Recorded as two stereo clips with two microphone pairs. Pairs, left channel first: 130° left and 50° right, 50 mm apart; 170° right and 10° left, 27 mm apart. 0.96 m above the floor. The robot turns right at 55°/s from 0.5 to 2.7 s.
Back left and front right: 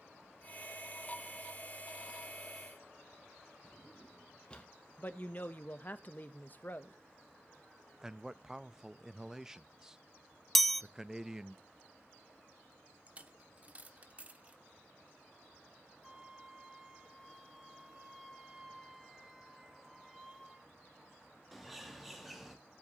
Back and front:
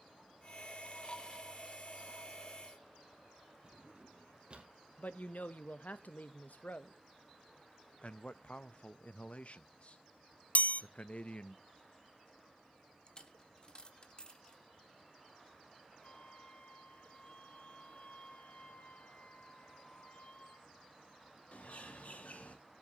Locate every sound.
3.6 s a drawer: 60° left, 2 m
5.0 s a woman speaking: straight behind, 0.8 m
8.0 s a man speaking: 130° right, 0.6 m
10.6 s a chime: 145° right, 0.5 m
13.1 s a dropped coin: 110° right, 1.0 m
16.0 s a flute: 135° right, 1.6 m
21.5 s a bird: 140° right, 1.8 m